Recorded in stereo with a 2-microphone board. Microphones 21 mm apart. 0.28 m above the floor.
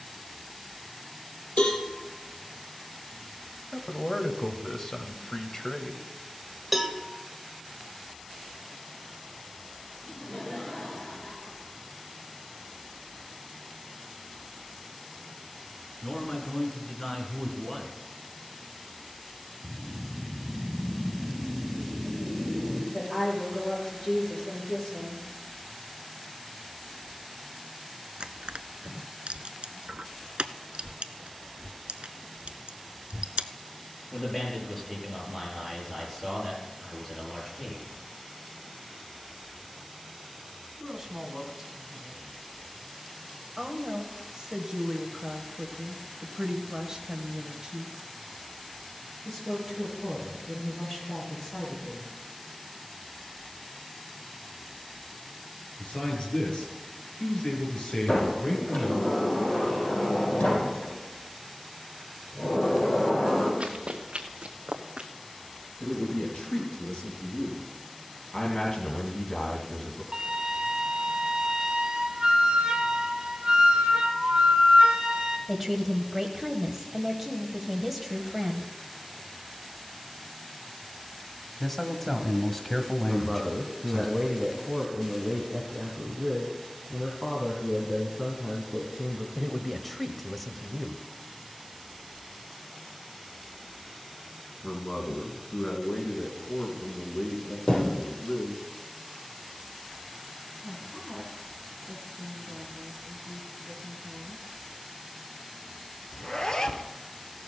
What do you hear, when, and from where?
1.6 s a cowbell: 80° left, 3 m
3.7 s a man speaking: 30° left (ahead or behind), 1.0 m
6.7 s a cowbell: centre (ahead or behind), 1.0 m
10.0 s laughter: 40° left (ahead or behind), 5 m
16.0 s a man speaking: 35° left (ahead or behind), 3 m
19.6 s a whoosh: 65° left (ahead or behind), 3.5 m
22.9 s a woman speaking: 35° left (ahead or behind), 6.5 m
28.2 s crushing: 80° right, 0.5 m
34.1 s a man speaking: 15° left (ahead or behind), 6 m
40.8 s a man speaking: 15° right (ahead or behind), 2.0 m
43.6 s a woman speaking: 20° right (ahead or behind), 1.4 m
49.2 s a woman speaking: 30° left (ahead or behind), 6 m
55.8 s a man speaking: 45° left (ahead or behind), 5 m
58.1 s a sliding door: 70° left (ahead or behind), 6 m
63.6 s running footsteps: 80° right, 1.9 m; by 65.1 s 60° right (ahead or behind), 1.1 m
65.8 s a man speaking: 65° left (ahead or behind), 5 m
68.3 s a man speaking: 45° left (ahead or behind), 2.5 m
70.1 s a flute: 45° right (ahead or behind), 1.4 m
75.5 s a woman speaking: 5° right (ahead or behind), 1.0 m
81.6 s a man speaking: 10° left (ahead or behind), 1.3 m
83.1 s a man speaking: centre (ahead or behind), 1.8 m
89.3 s a man speaking: 10° left (ahead or behind), 1.0 m
94.6 s a man speaking: 55° left (ahead or behind), 3 m
97.7 s a thud: 55° left (ahead or behind), 4.5 m
100.6 s a woman speaking: 35° left (ahead or behind), 2.5 m
106.1 s a zipper: 30° left (ahead or behind), 0.8 m